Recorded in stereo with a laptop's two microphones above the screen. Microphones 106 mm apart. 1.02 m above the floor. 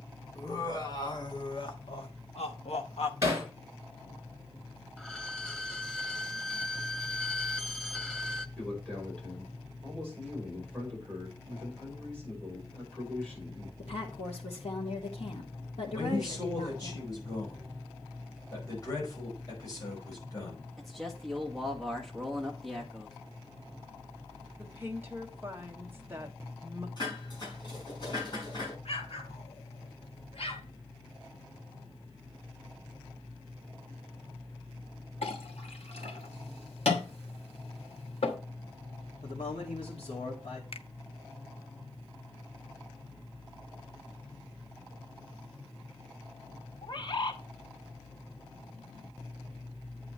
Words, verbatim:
He looked down at him, almost kneeling in front of her with an unreasonable approbation. The pack horse was found near the camp, but when he saw that she was gone, that the dreadful episode was done. It's just the old Wabash rolling up the echoes. The painter finds that m For the moment he was absorbed by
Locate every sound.
0.3 s laughter: 35° left (ahead or behind), 2.5 m; by 3.1 s 80° left, 1.1 m
3.2 s hammering: 25° right (ahead or behind), 3 m
5.0 s a violin: 5° left (ahead or behind), 0.9 m
8.6 s a man speaking: 10° left (ahead or behind), 5.5 m
13.8 s a woman speaking: 75° left (ahead or behind), 3 m
15.9 s a man speaking: 35° left (ahead or behind), 5 m
20.8 s a man speaking: centre (ahead or behind), 1.7 m
24.6 s a woman speaking: 20° right (ahead or behind), 1.5 m
27.0 s dishes clattering: 45° left (ahead or behind), 6 m
28.9 s an explosion: 65° left (ahead or behind), 1.4 m
35.2 s a clink: 80° left, 2.5 m
39.2 s a man speaking: 70° left (ahead or behind), 3 m
40.7 s a finger snap: 65° left (ahead or behind), 0.7 m
46.8 s a bird: 45° left (ahead or behind), 1.2 m